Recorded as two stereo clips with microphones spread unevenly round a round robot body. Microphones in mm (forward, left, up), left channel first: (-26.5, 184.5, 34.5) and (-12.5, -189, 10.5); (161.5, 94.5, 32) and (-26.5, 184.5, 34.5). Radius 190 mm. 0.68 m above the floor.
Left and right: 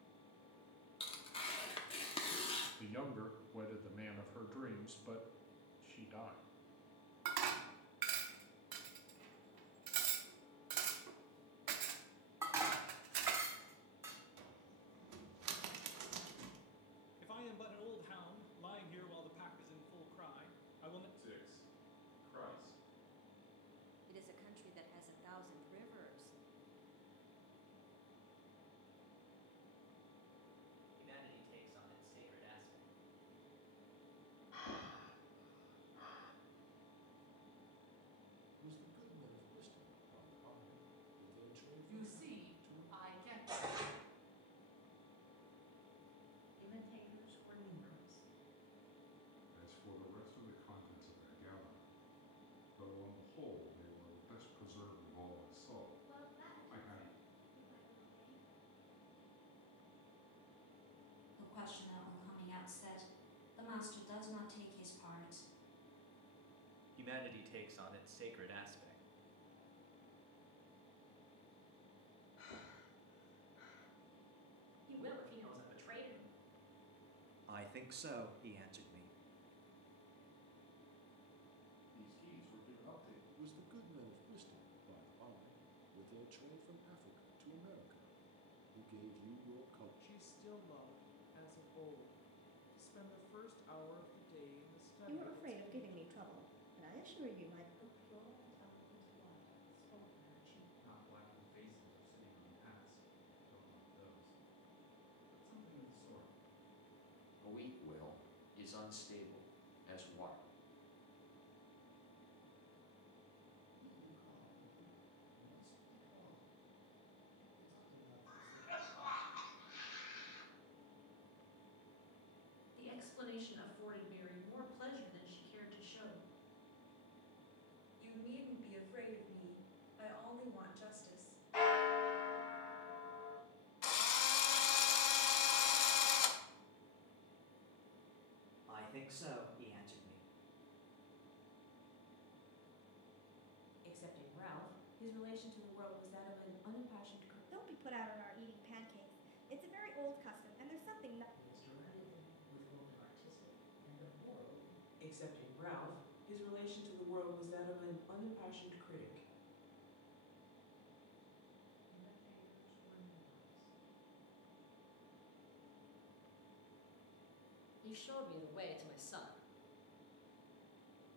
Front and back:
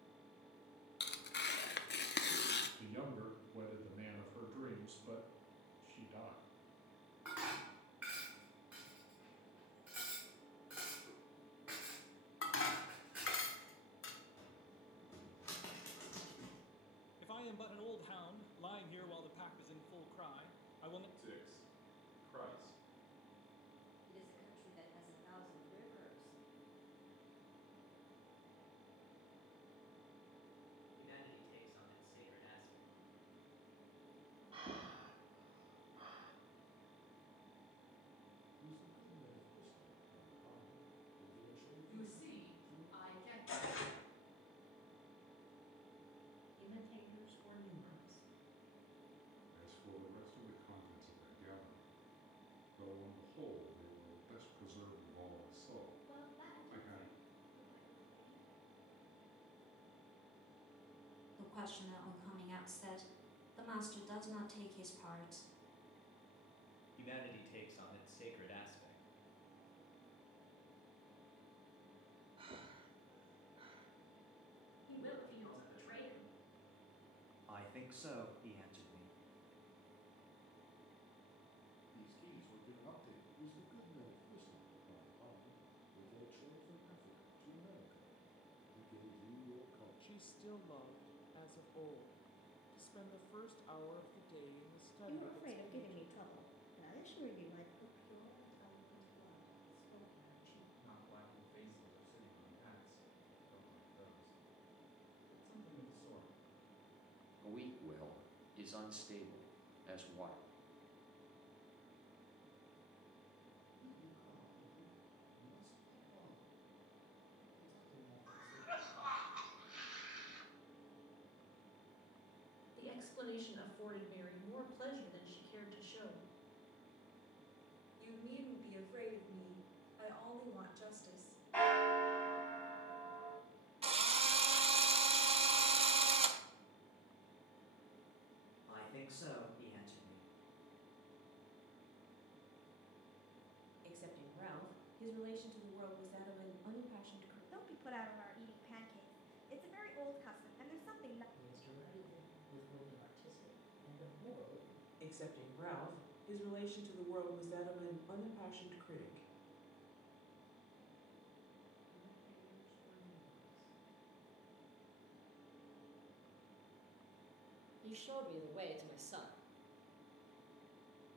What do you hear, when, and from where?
1.0 s tearing paper: 15° left, 0.7 m
2.8 s a man speaking: 175° right, 1.1 m
7.2 s dishes clattering: 120° right, 0.8 m
12.4 s dishes clattering: 5° right, 1.0 m
14.4 s a cupboard door: 105° right, 1.0 m
17.2 s a man speaking: 25° left, 0.7 m
21.2 s a man speaking: 70° left, 3 m
24.1 s a woman speaking: 115° right, 0.9 m
31.0 s a man speaking: 35° right, 2.5 m
34.5 s breathing: 90° left, 1.4 m
38.5 s a man speaking: 120° right, 1.5 m
41.9 s a woman speaking: 55° right, 1.8 m
43.5 s tearing paper: 10° right, 1.1 m
46.6 s a woman speaking: 95° left, 4 m
49.5 s a man speaking: 120° left, 1.6 m
56.1 s a woman speaking: 35° left, 1.7 m
61.4 s a woman speaking: 60° left, 3 m
67.0 s a man speaking: 60° right, 1.0 m
72.4 s breathing: 85° left, 1.0 m
74.9 s a woman speaking: 45° right, 2.5 m
77.5 s a man speaking: 125° right, 0.7 m
81.9 s a man speaking: 40° left, 1.4 m
83.3 s a man speaking: 105° right, 0.9 m
90.0 s a woman speaking: 35° left, 0.8 m
95.1 s a woman speaking: 40° right, 1.0 m
97.8 s a woman speaking: 20° left, 2.5 m
100.8 s a man speaking: 40° left, 3 m
107.4 s a man speaking: 70° left, 1.6 m
113.7 s a man speaking: 80° left, 4 m
118.3 s a cough: 70° left, 4.5 m
122.8 s a woman speaking: 45° left, 3 m
128.0 s a woman speaking: 80° left, 3.5 m
131.5 s a bell: 55° left, 2.5 m
133.8 s a drill: 90° left, 0.7 m
138.7 s a man speaking: 15° right, 1.7 m
143.8 s a woman speaking: 125° left, 1.3 m
147.5 s a woman speaking: 110° right, 0.7 m
151.3 s a man speaking: 100° left, 3 m
155.0 s a woman speaking: 50° left, 3 m
161.9 s a woman speaking: 80° left, 3.5 m
167.8 s a man speaking: 120° left, 1.1 m